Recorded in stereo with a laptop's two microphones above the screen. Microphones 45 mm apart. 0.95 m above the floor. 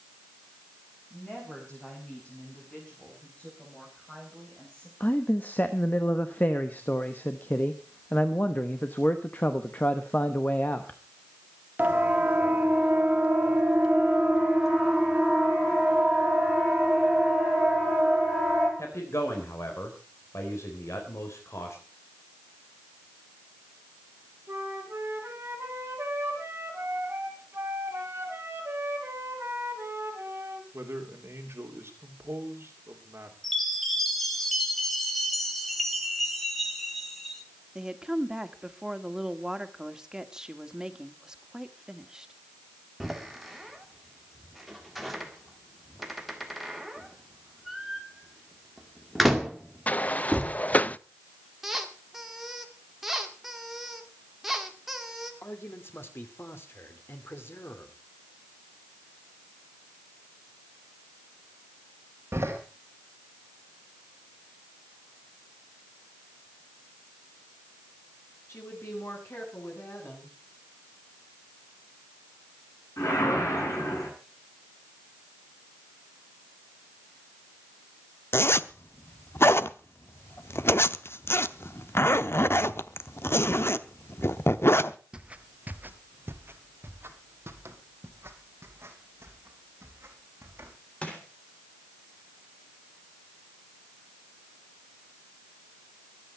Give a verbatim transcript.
Never did I meet an individual who took a more kindly and I've been set in the middle of a fairy story, said Kitty, and I'm wondering if it's worth the trouble to try to find a way out. Kept it going, however, by using the utmost caution. Whether an angel is composed of matter. They had come back before the little watercolor sketch she was making was quite finished. Arguments must be fostered and preserved. She would be more careful with Adam.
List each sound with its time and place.
1.1 s a woman speaking: 25° left (ahead or behind), 6 m; by 4.9 s 5° left (ahead or behind), 4.5 m
5.0 s a man speaking: 40° left (ahead or behind), 0.9 m
11.8 s a siren: 35° right (ahead or behind), 2.5 m; by 18.7 s 5° left (ahead or behind), 5 m
18.8 s a man speaking: 85° left, 3.5 m
24.5 s a flute: 55° right (ahead or behind), 3.5 m
30.7 s a man speaking: 60° right (ahead or behind), 3 m
33.4 s a chime: 5° left (ahead or behind), 2 m
37.8 s a woman speaking: 15° right (ahead or behind), 1.8 m
43.0 s a door slam: centre (ahead or behind), 1.7 m
49.9 s a sliding door: 30° left (ahead or behind), 0.5 m
51.6 s a squeak: 5° right (ahead or behind), 1.6 m
55.4 s a man speaking: 55° left (ahead or behind), 3 m
62.3 s a door slam: 55° right (ahead or behind), 4 m
68.5 s a woman speaking: 70° left (ahead or behind), 9 m
73.0 s a whoosh: 85° left, 5 m
78.3 s a zipper: 60° left (ahead or behind), 0.7 m
85.1 s footsteps: 20° right (ahead or behind), 1.1 m; by 90.8 s 55° right (ahead or behind), 4.5 m
91.0 s crushing: 25° left (ahead or behind), 3.5 m